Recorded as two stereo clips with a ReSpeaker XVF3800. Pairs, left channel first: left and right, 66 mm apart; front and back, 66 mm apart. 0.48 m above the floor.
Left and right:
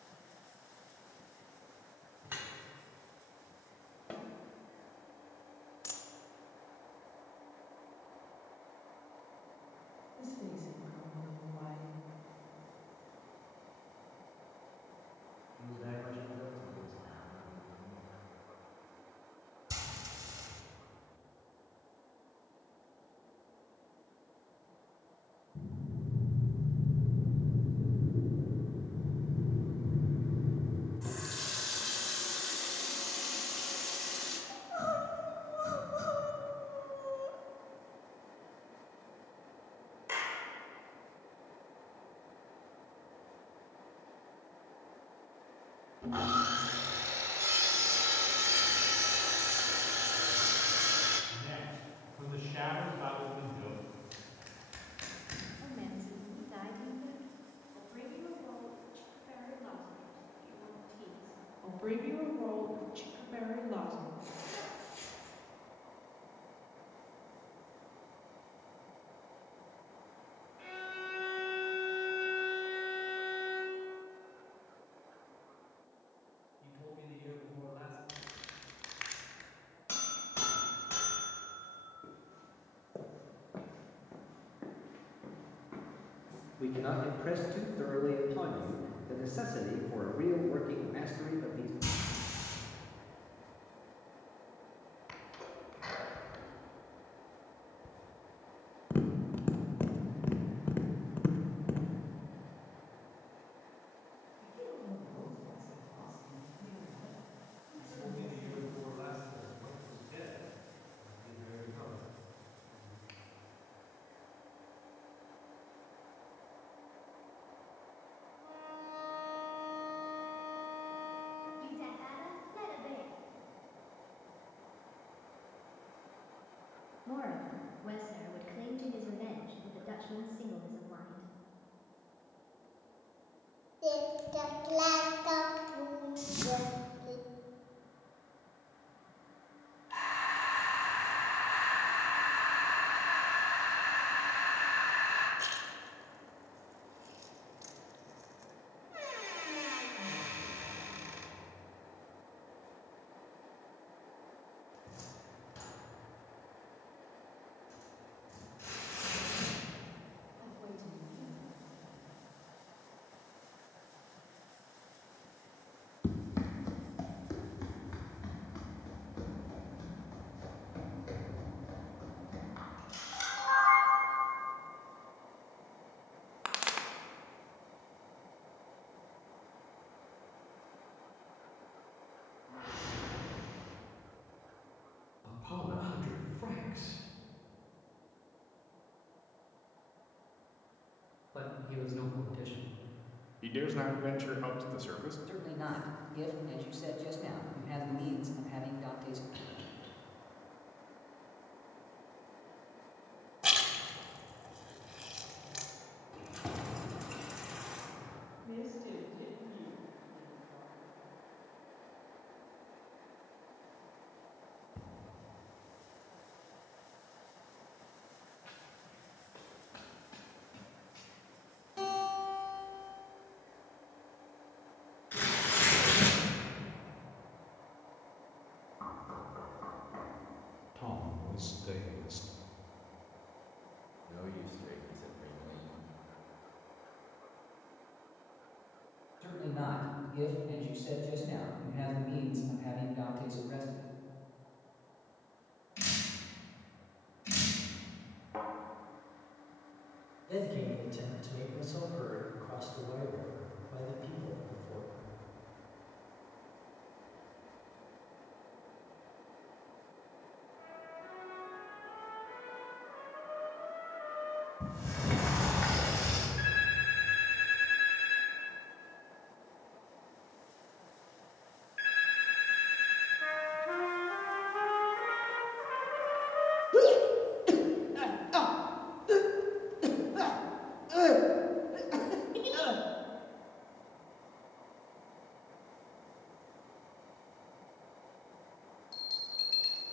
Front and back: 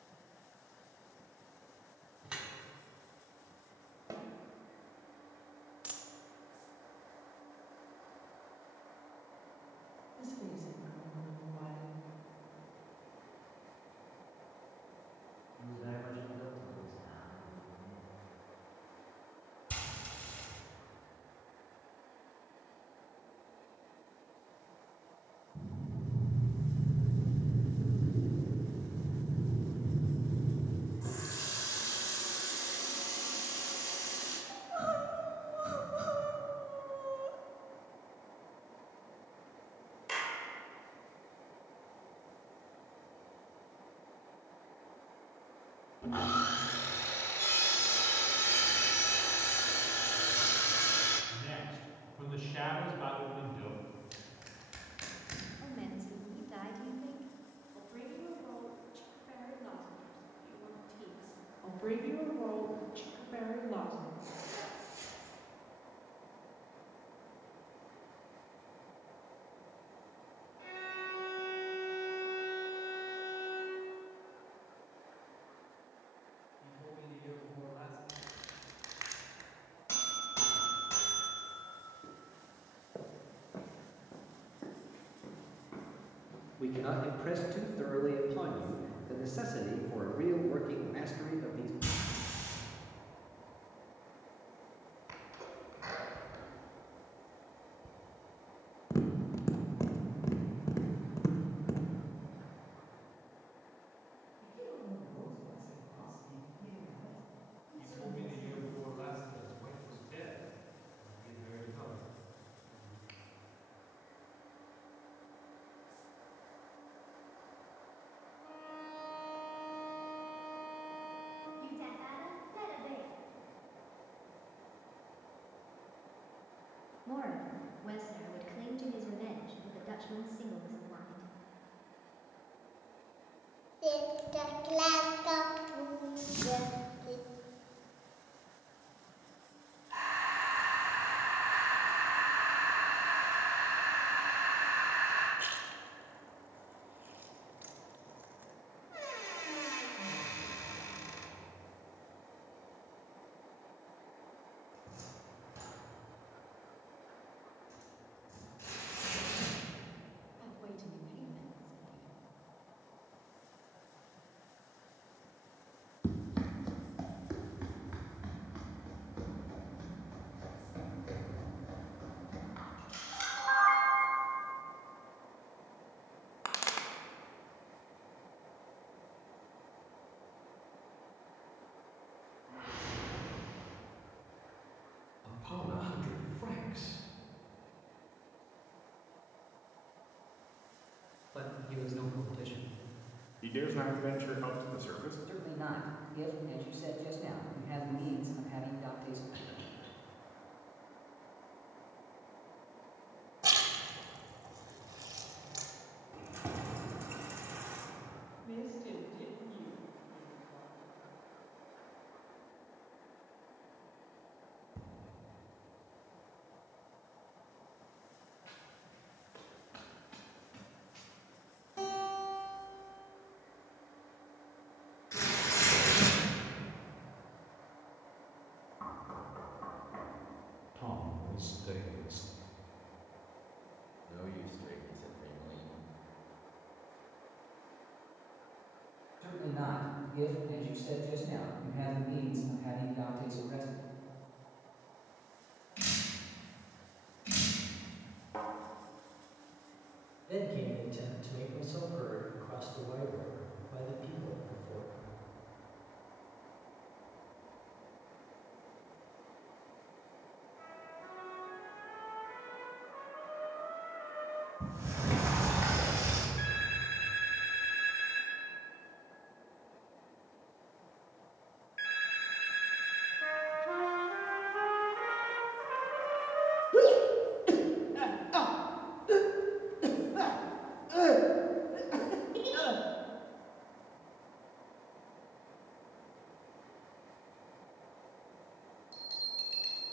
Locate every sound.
2.2 s dripping: 115° right, 1.1 m
4.1 s a snare drum: 155° left, 0.9 m
5.8 s a dropped coin: 115° left, 0.5 m
10.2 s a woman speaking: 95° left, 1.9 m
15.6 s a man speaking: 15° left, 2.5 m
19.7 s frying: 65° right, 0.6 m
25.6 s breathing: 100° left, 0.5 m
31.0 s a running tap: 5° left, 1.0 m
34.5 s crying: 115° left, 0.7 m
40.1 s a clap: 85° right, 1.0 m
46.0 s sawing: 45° right, 0.6 m
51.3 s a man speaking: 80° right, 1.3 m
54.1 s crushing: 125° right, 1.1 m
55.6 s a woman speaking: 115° right, 0.9 m
57.7 s a woman speaking: 70° left, 1.3 m
61.6 s a woman speaking: 30° right, 1.2 m
64.2 s a zipper: 140° left, 1.3 m
70.6 s a violin: 5° right, 0.9 m
76.6 s a man speaking: 40° left, 1.6 m
78.1 s crumpling: 160° left, 0.6 m
79.9 s a buzzer: 40° left, 1.9 m
82.0 s footsteps: 90° left, 1.5 m; by 87.5 s 40° right, 4 m
86.6 s a man speaking: 80° left, 0.7 m
91.8 s frying: 60° left, 1.8 m
95.1 s a sneeze: 165° left, 1.3 m
98.9 s tapping: 30° left, 0.5 m
104.4 s a man speaking: 60° left, 2.5 m
107.8 s a man speaking: 60° right, 2 m
113.1 s a finger snap: 125° left, 0.9 m
118.4 s a violin: 75° right, 0.8 m
121.6 s a woman speaking: 135° left, 2.5 m
127.1 s a woman speaking: 75° left, 0.7 m
133.8 s singing: 100° right, 0.7 m
136.2 s a whoosh: 30° right, 0.7 m
139.9 s breathing: 135° left, 1.6 m
145.4 s a splash: 120° right, 0.5 m
148.9 s a squeak: 35° right, 0.7 m
154.7 s a cupboard door: 135° left, 1.9 m
158.6 s tearing paper: 45° left, 2 m
160.4 s a woman speaking: 75° right, 1.2 m
166.0 s running footsteps: 40° left, 0.7 m; by 172.5 s 125° left, 5.5 m
172.6 s a camera shutter: 65° left, 3 m
176.4 s a pop: 20° right, 0.5 m
182.5 s a whoosh: 115° left, 1.5 m
185.2 s a man speaking: 75° left, 1.4 m
191.3 s a man speaking: 85° left, 1.5 m
193.4 s a man speaking: 10° right, 0.8 m
195.3 s a man speaking: 170° right, 1.0 m
199.3 s a cough: 125° left, 2.5 m
203.4 s a splash: 170° right, 0.7 m
206.1 s keys jangling: 170° right, 0.6 m
208.4 s a woman speaking: 55° right, 1.8 m
214.8 s an explosion: 155° left, 1.1 m
218.4 s footsteps: 20° left, 2 m; by 221.1 s 90° left, 3 m
221.8 s a guitar: 5° right, 1.7 m
225.1 s tearing paper: 35° left, 1.1 m
228.8 s knocking: 65° left, 2 m
230.8 s a man speaking: 165° left, 1.1 m
234.1 s a man speaking: 50° left, 1.1 m
239.2 s a man speaking: 135° left, 2.5 m
245.8 s dripping: 55° left, 2.5 m
248.3 s a thud: 35° right, 2 m
250.3 s a man speaking: 115° left, 2.5 m
255.0 s tearing paper: 10° left, 1.2 m
260.6 s a trumpet: 45° left, 2.0 m
264.6 s a sliding door: 135° left, 2.0 m
266.4 s a phone ringing: 40° right, 2.5 m
273.2 s a trumpet: 130° left, 0.9 m
276.7 s a shout: 20° left, 0.7 m
282.3 s a giggle: 135° left, 1.1 m
288.9 s a bell: 160° left, 1.4 m